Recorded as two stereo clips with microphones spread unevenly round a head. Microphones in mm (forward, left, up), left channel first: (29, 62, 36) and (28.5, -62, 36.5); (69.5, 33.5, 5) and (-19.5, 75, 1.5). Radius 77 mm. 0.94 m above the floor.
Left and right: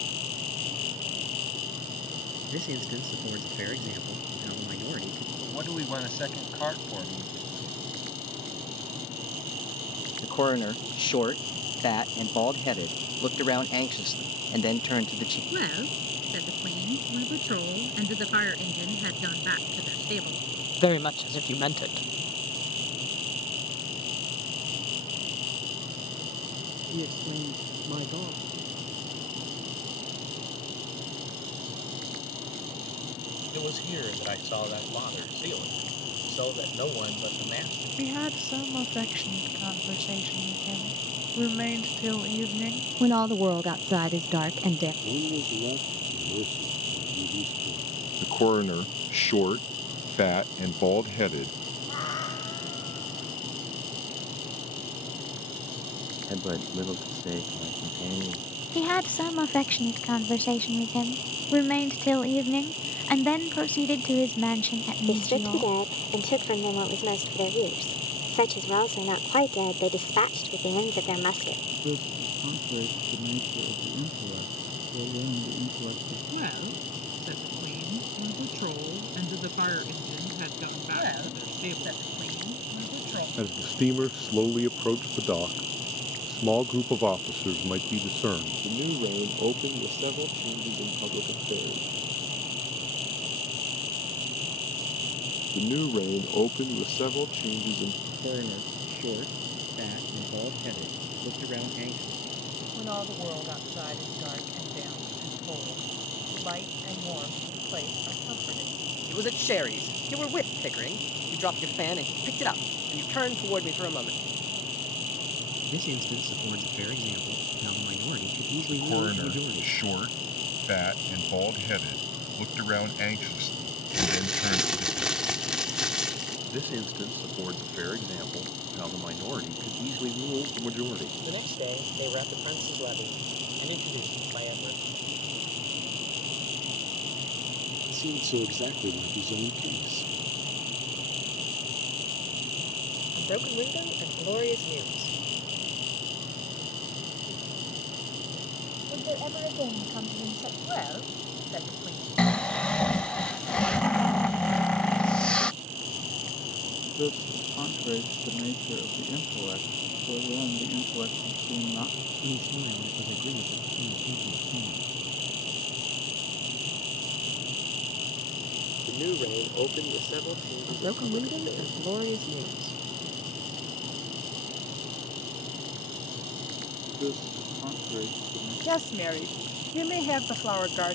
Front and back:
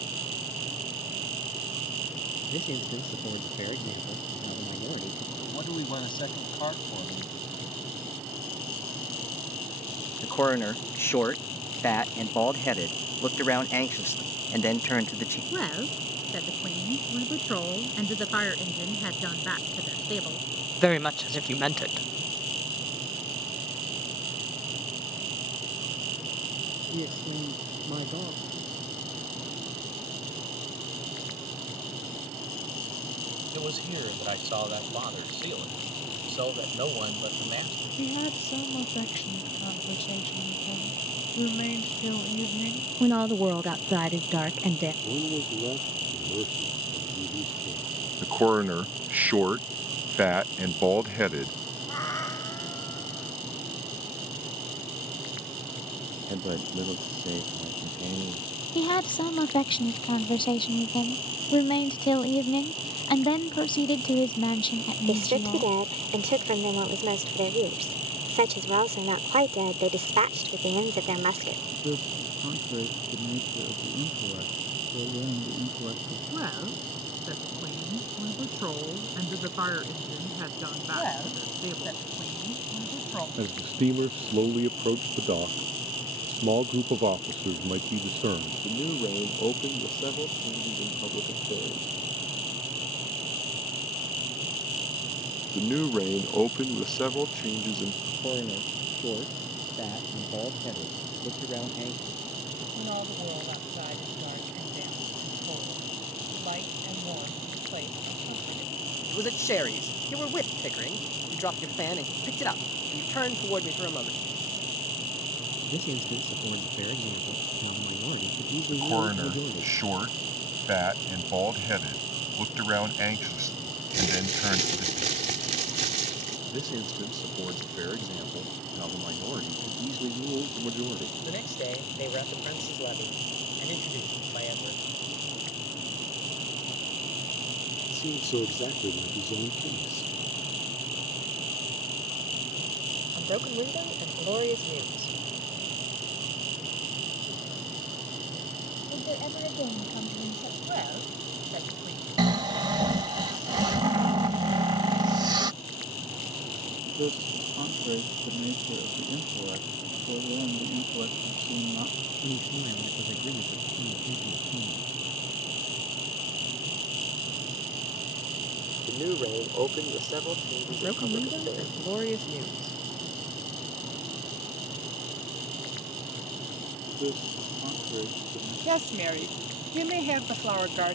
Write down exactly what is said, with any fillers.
This instance affords a fair example of how the minority... What do we want a second cart for? The coroner, short, fat, and bald-headed, looked around anxiously and then turned to the chief. Well, said the Queen, when the patrol and the fire engine had gone back to their stable. Very much as if you meant it. He exclaimed, my God. It was here that I saw that father seal it, so that no one but the master... We had some affectionate conversation with him. Remained till evening. When all the world outside is dark and dead. When was left mercy? The coroner, short, fat, and bald-headed, had but little to say to my companion. We had some affectionate conversation with him, remained till evening, and then proceeded to his mansion at They stripped the dead, and took from them what was most for their use. Such as were also not quite dead, they dispatched with the ends of their muskets. This is contrary to the nature of the intellect, for alone the intellect is... Well, said the Queen, when the patrol and the fire engine had gone back well, to their stable. Said the Queen, when the patrol... As the steamer slowly approached the dock, a small group of officers might be discerned. The new reign opened with several changes in public affairs. The new reign opened with several changes in... The coroner, short, fat, and bald-headed, looked around anxiously. When all the world outside is dark and damp and cold, the light and warmth of the place are comforting. It was at Sherry's. You were with Pickering. You dropped your fan and he picked it up, and you turned toward me for a moment. This instance affords a fair example of how the minority could easily the coroner, short, fat, and bald-headed, looked around anxiously, and then turned to the chief. This instance affords a fair example of how the minority could easily rule the majority. The next day, they were at the Prince's levee, and introduced by Edward. It seemed so exactly like his own place. A broken window and glorious views. Would there ever again come to him such... Well, said the Queen. This is contrary to the nature of the intellect, for then the intellect would seem not... And he smiled as a grimace at the Queen into his humor. The new reign opened with several changes in public affairs. And glorious news. This is contrary to the... Yes, Mary. You may have the flower garden.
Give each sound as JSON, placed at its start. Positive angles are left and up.
{"t": 2.5, "sound": "a man speaking", "azimuth_deg": -80}
{"t": 5.4, "sound": "a man speaking", "azimuth_deg": 10}
{"t": 10.2, "sound": "a man speaking", "azimuth_deg": 40}
{"t": 15.5, "sound": "a woman speaking", "azimuth_deg": -110}
{"t": 20.8, "sound": "a woman speaking", "azimuth_deg": 60}
{"t": 26.9, "sound": "a man speaking", "azimuth_deg": -145}
{"t": 33.5, "sound": "a man speaking", "azimuth_deg": 130}
{"t": 38.0, "sound": "a woman speaking", "azimuth_deg": -10}
{"t": 43.0, "sound": "a woman speaking", "azimuth_deg": -140}
{"t": 45.0, "sound": "a man speaking", "azimuth_deg": -125}
{"t": 48.2, "sound": "a man speaking", "azimuth_deg": 85}
{"t": 51.9, "sound": "a cat meowing", "azimuth_deg": 35}
{"t": 56.3, "sound": "a man speaking", "azimuth_deg": -160}
{"t": 58.8, "sound": "a woman speaking", "azimuth_deg": 10}
{"t": 65.1, "sound": "a woman speaking", "azimuth_deg": 145}
{"t": 71.7, "sound": "a man speaking", "azimuth_deg": -140}
{"t": 76.3, "sound": "a woman speaking", "azimuth_deg": -130}
{"t": 80.9, "sound": "a woman speaking", "azimuth_deg": -110}
{"t": 83.4, "sound": "a man speaking", "azimuth_deg": -175}
{"t": 88.6, "sound": "a man speaking", "azimuth_deg": -75}
{"t": 95.5, "sound": "a man speaking", "azimuth_deg": 60}
{"t": 98.1, "sound": "a man speaking", "azimuth_deg": -105}
{"t": 102.8, "sound": "a woman speaking", "azimuth_deg": -165}
{"t": 109.1, "sound": "a man speaking", "azimuth_deg": 25}
{"t": 115.7, "sound": "a man speaking", "azimuth_deg": -75}
{"t": 118.7, "sound": "a man speaking", "azimuth_deg": 95}
{"t": 123.9, "sound": "crumpling", "azimuth_deg": -175}
{"t": 126.5, "sound": "a man speaking", "azimuth_deg": -160}
{"t": 131.2, "sound": "a man speaking", "azimuth_deg": -45}
{"t": 137.9, "sound": "a man speaking", "azimuth_deg": -70}
{"t": 143.2, "sound": "a woman speaking", "azimuth_deg": 130}
{"t": 148.9, "sound": "a woman speaking", "azimuth_deg": -30}
{"t": 150.7, "sound": "a woman speaking", "azimuth_deg": 165}
{"t": 152.2, "sound": "snoring", "azimuth_deg": 170}
{"t": 156.8, "sound": "a man speaking", "azimuth_deg": 160}
{"t": 162.2, "sound": "a man speaking", "azimuth_deg": -55}
{"t": 168.9, "sound": "a man speaking", "azimuth_deg": 105}
{"t": 170.7, "sound": "a woman speaking", "azimuth_deg": -110}
{"t": 176.9, "sound": "a man speaking", "azimuth_deg": -150}
{"t": 178.7, "sound": "a woman speaking", "azimuth_deg": 155}